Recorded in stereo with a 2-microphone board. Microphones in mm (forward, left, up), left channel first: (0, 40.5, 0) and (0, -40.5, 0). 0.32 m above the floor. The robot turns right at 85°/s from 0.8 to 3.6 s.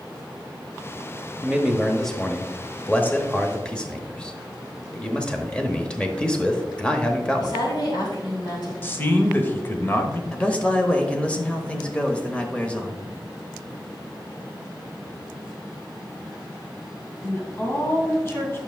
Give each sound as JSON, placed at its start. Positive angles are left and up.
{"t": 1.4, "sound": "a man speaking", "side_deg": -15, "distance_m": 0.9}
{"t": 7.4, "sound": "a woman speaking", "side_deg": 55, "distance_m": 3.0}
{"t": 8.8, "sound": "a man speaking", "side_deg": 25, "distance_m": 0.9}
{"t": 10.3, "sound": "a man speaking", "side_deg": 15, "distance_m": 0.9}
{"t": 17.2, "sound": "a woman speaking", "side_deg": 30, "distance_m": 2.5}